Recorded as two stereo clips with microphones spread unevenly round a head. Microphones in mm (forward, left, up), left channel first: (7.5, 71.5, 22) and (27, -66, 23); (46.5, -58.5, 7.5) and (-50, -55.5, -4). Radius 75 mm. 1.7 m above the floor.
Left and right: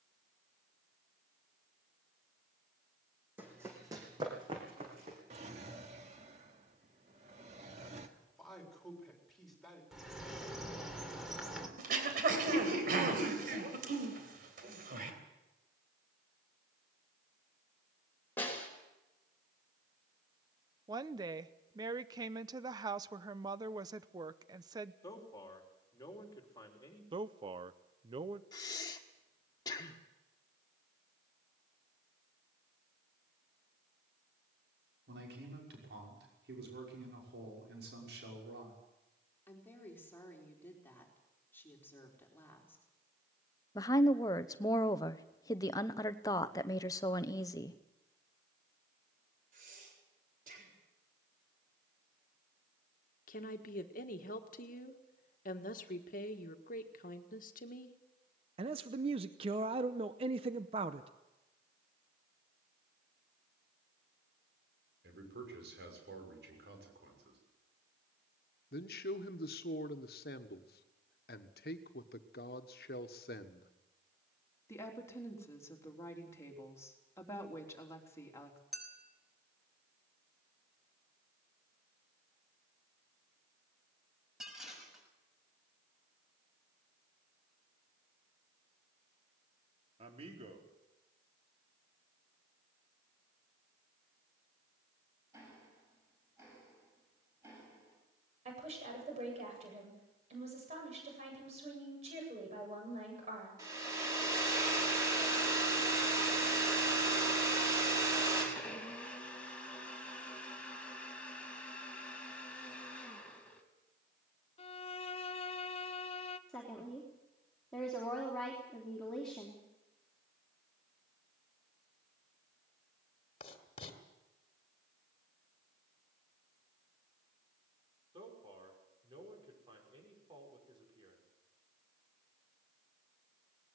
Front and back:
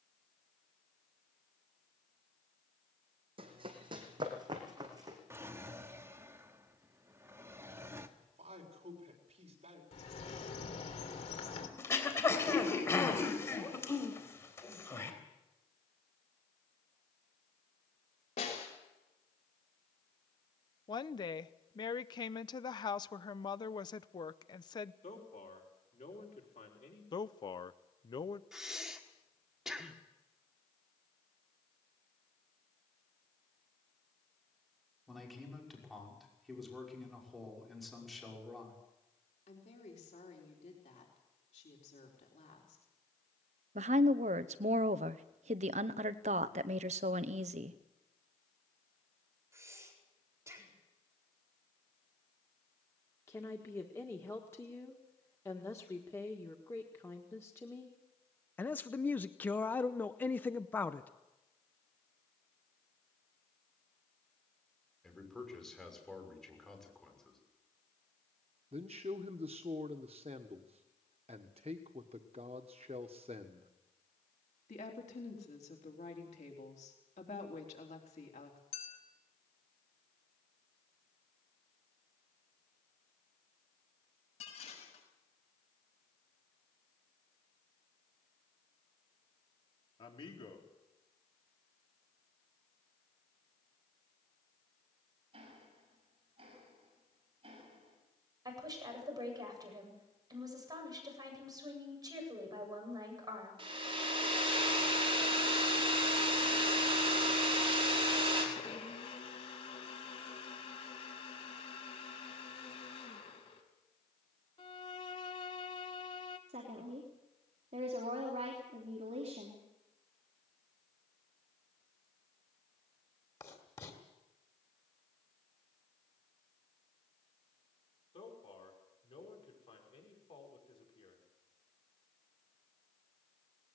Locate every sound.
3.4 s running footsteps: 160° right, 3.5 m; by 5.2 s 130° right, 5 m
5.3 s a drawer: 120° right, 1.6 m
8.2 s a man speaking: 175° right, 4 m
9.9 s a bird: 5° left, 3.5 m
11.8 s throat clearing: 60° right, 3.5 m
18.4 s a snare drum: 20° left, 5.5 m
20.9 s a woman speaking: 25° right, 0.7 m
25.0 s a man speaking: 30° left, 3.5 m
27.1 s a man speaking: 30° right, 0.6 m
28.5 s breathing: 85° left, 1.3 m
35.1 s a man speaking: 90° right, 6 m
39.5 s a woman speaking: 20° left, 4 m
43.8 s a woman speaking: 165° left, 0.8 m
49.5 s breathing: 120° right, 4.5 m
53.3 s a woman speaking: 70° left, 1.6 m
58.6 s a man speaking: 55° right, 0.7 m
65.0 s a man speaking: 85° right, 6 m
68.7 s a man speaking: 125° left, 1.4 m
74.7 s a woman speaking: 25° left, 3.5 m
78.7 s a clink: 5° left, 6.5 m
84.4 s dishes clattering: 5° left, 7 m
90.0 s a man speaking: 35° right, 4 m
95.3 s ticking: 155° right, 6.5 m
98.5 s a woman speaking: 130° right, 8.5 m
103.6 s a hair dryer: 155° right, 5 m
108.5 s a blender: 15° left, 3.5 m
114.6 s a violin: 50° left, 0.8 m
116.5 s a woman speaking: 175° right, 3 m
123.4 s writing: 55° left, 2.5 m
128.1 s a man speaking: 25° right, 6 m